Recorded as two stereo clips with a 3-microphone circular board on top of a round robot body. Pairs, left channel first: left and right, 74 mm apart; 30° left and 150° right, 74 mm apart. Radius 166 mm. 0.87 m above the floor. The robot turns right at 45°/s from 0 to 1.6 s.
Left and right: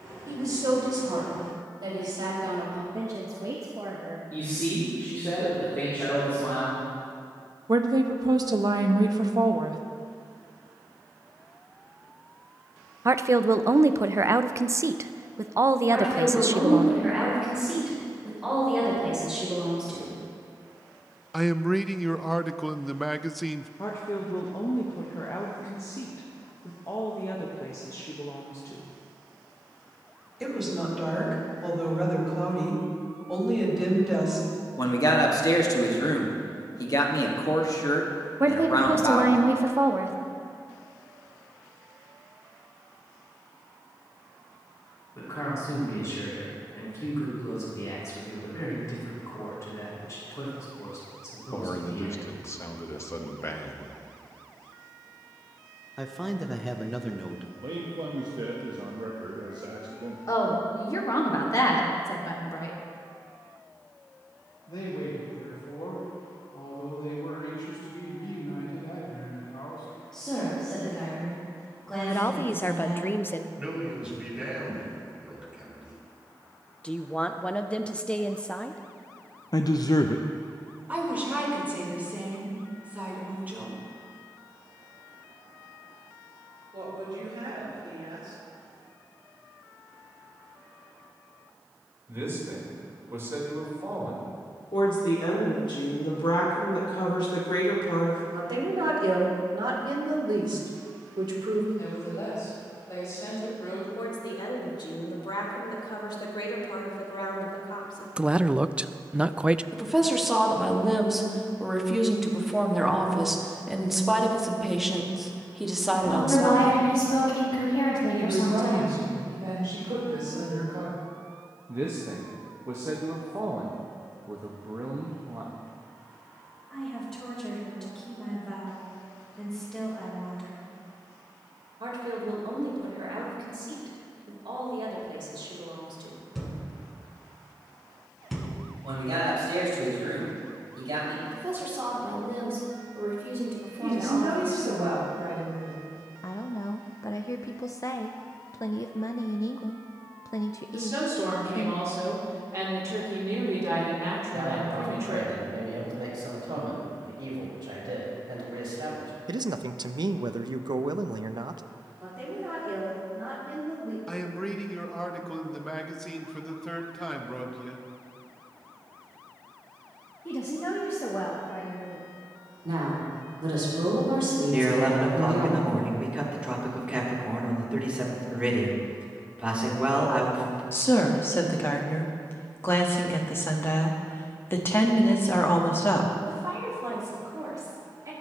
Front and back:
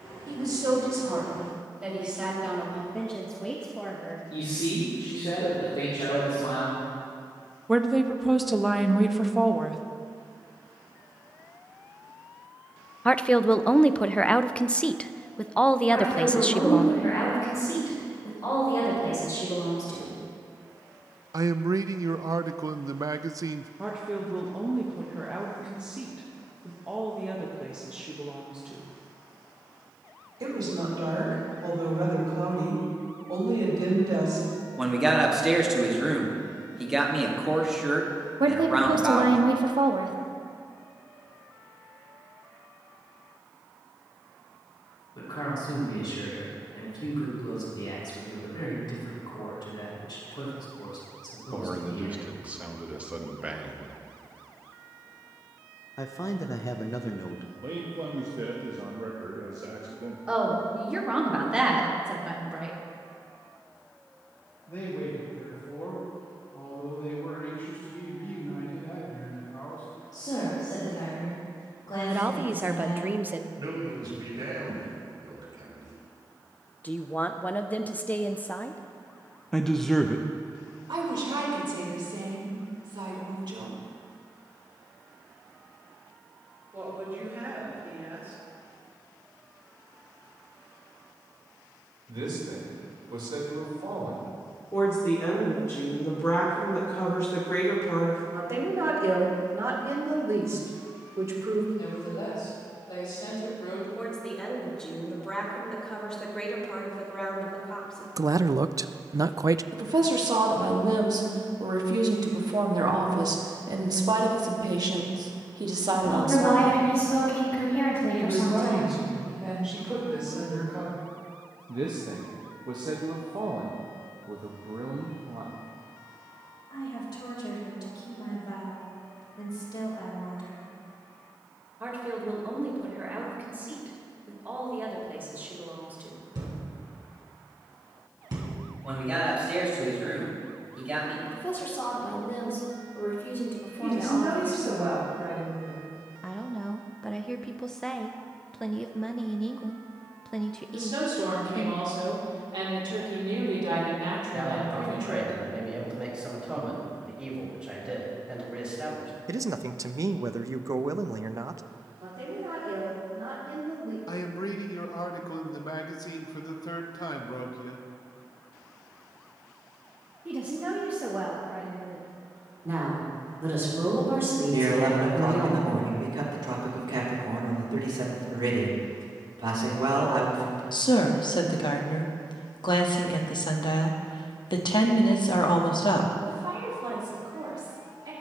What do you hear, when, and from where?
0.3 s a woman speaking: 135° right, 6.5 m; by 2.8 s 75° right, 6.5 m
2.9 s a woman speaking: 50° right, 1.7 m
4.3 s a man speaking: 30° left, 3.5 m
7.7 s a woman speaking: 60° right, 1.3 m
13.1 s a woman speaking: 45° right, 0.7 m
15.9 s a woman speaking: 10° right, 4 m
21.3 s a man speaking: straight behind, 0.6 m
23.8 s a woman speaking: 135° left, 1.7 m
30.4 s a woman speaking: 175° right, 5.5 m
34.8 s a man speaking: 125° left, 2 m
38.4 s a woman speaking: 145° right, 1.5 m
45.1 s a man speaking: 40° left, 6 m
51.5 s a man speaking: 140° left, 1.7 m
56.0 s a man speaking: 5° left, 1.1 m
57.6 s a man speaking: 110° right, 1.6 m
60.3 s a woman speaking: 135° left, 2.5 m
64.7 s a man speaking: 80° left, 5 m
70.1 s a woman speaking: 10° left, 4.5 m
72.1 s a woman speaking: 145° left, 1.0 m
73.6 s a man speaking: 165° right, 6.5 m
76.8 s a woman speaking: 40° left, 0.9 m
79.5 s a man speaking: 115° left, 0.8 m
80.9 s a woman speaking: 160° right, 4.5 m
86.7 s a woman speaking: 90° right, 4.5 m
92.1 s a man speaking: 145° right, 4.5 m
94.7 s a woman speaking: 85° left, 2.5 m
98.3 s a woman speaking: 100° right, 3.5 m
101.8 s a woman speaking: 40° left, 6.5 m
104.0 s a woman speaking: 110° left, 3 m
108.2 s a man speaking: 160° right, 0.7 m
109.7 s a woman speaking: 175° right, 2 m
115.9 s a woman speaking: 80° left, 5 m
118.1 s a woman speaking: 75° right, 4.5 m
121.7 s a man speaking: 140° right, 1.7 m
126.7 s a woman speaking: 5° left, 4.5 m
131.8 s a woman speaking: 85° right, 4.5 m
136.3 s a thud: straight behind, 4 m
138.8 s a man speaking: 75° right, 6.5 m
141.2 s a woman speaking: 30° right, 3.5 m
143.8 s a woman speaking: 95° right, 5.5 m
146.2 s a woman speaking: 110° left, 0.8 m
150.7 s a woman speaking: 140° right, 3.5 m
154.3 s a man speaking: 75° right, 5.5 m
159.3 s a man speaking: 110° right, 0.8 m
162.0 s a woman speaking: 150° right, 3.5 m
164.1 s a man speaking: 10° left, 1.6 m
170.2 s a woman speaking: 145° left, 2.0 m
172.7 s a woman speaking: 90° right, 3.5 m
174.5 s a man speaking: 165° right, 3.5 m
180.7 s a woman speaking: 30° left, 1.7 m
186.2 s a woman speaking: 130° right, 6 m